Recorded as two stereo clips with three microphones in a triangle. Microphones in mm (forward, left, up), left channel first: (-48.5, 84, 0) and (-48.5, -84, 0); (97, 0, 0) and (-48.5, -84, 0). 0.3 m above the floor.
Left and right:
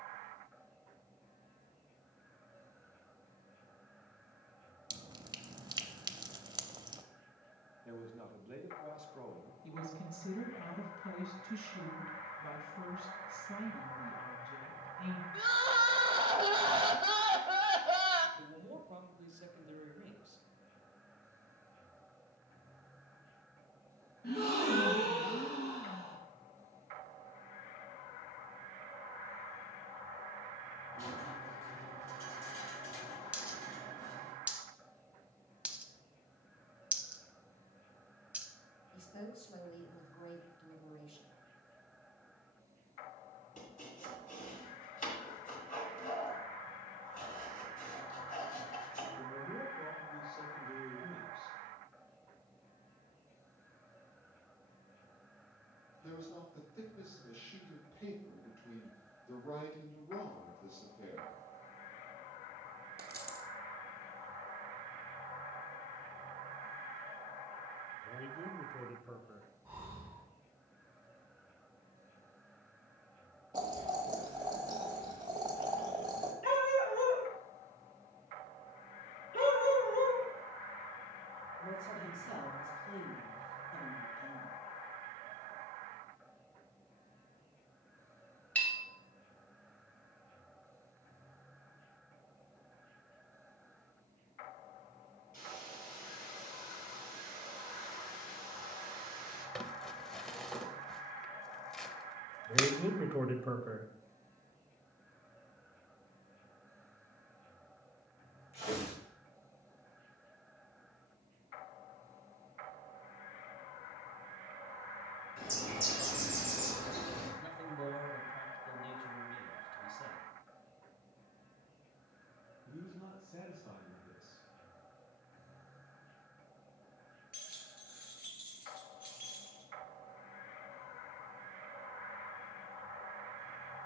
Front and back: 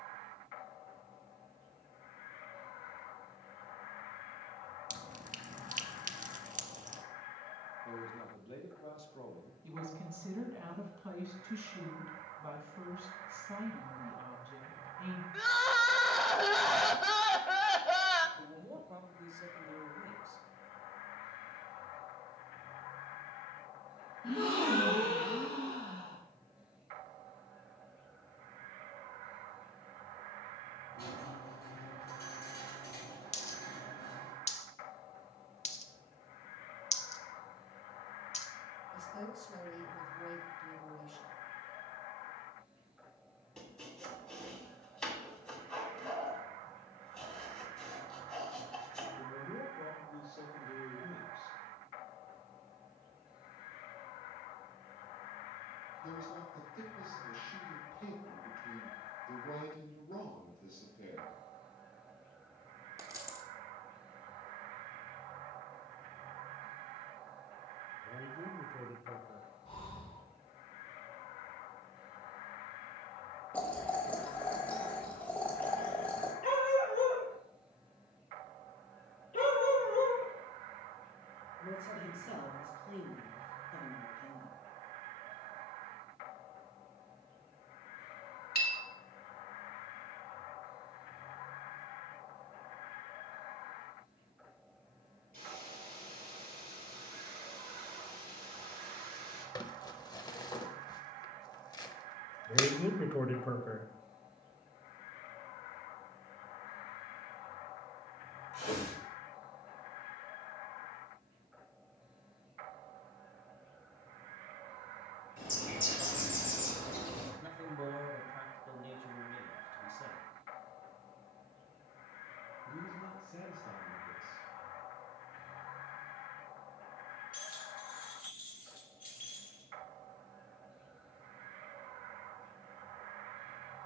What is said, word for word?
It was considered out of place to shoot by first sighting the object. A There were more probably secondary links. He spoke slowly with great deliberation. There were more probably secondary links. There is like the thickness of a sheet of paper between the right and the wrong of this affair. Very good, retorted Parker. Mozart himself was plainly having no opinion. Very good, retorted Parker. Nothing more of a practical nature remained to be said. But he was not satisfied with this.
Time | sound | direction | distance
4.9 | dripping | 150° right | 0.6 m
7.8 | a man speaking | 10° right | 1.5 m
9.6 | a woman speaking | 140° left | 2.5 m
15.3 | crying | 60° right | 0.6 m
18.4 | a man speaking | 85° right | 1.1 m
24.2 | a gasp | 85° left | 2.5 m
30.9 | a squeak | 15° left | 4.5 m
33.3 | a dropped coin | 10° right | 0.8 m
38.9 | a woman speaking | 120° left | 1.8 m
43.6 | chopping | 115° left | 2.5 m
49.2 | a man speaking | 30° left | 4 m
56.0 | a man speaking | 20° left | 4 m
63.0 | a dropped coin | 80° right | 1.3 m
68.0 | a man speaking | straight behind | 0.9 m
69.7 | breathing | 15° right | 2.0 m
73.5 | boiling | 45° right | 1.4 m
76.4 | a dog barking | 65° left | 1.7 m
81.6 | a man speaking | 55° left | 4.5 m
88.5 | a bell | 10° left | 2 m
95.3 | a hiss | 55° left | 5 m
99.5 | crumpling | 5° left | 0.6 m
102.5 | a man speaking | 35° right | 0.9 m
108.5 | tearing paper | 40° left | 4.5 m
115.4 | a bird | 65° left | 3.5 m
117.4 | a man speaking | 135° left | 1.8 m
122.7 | a man speaking | 30° left | 2.0 m
127.3 | keys jangling | 60° left | 3.5 m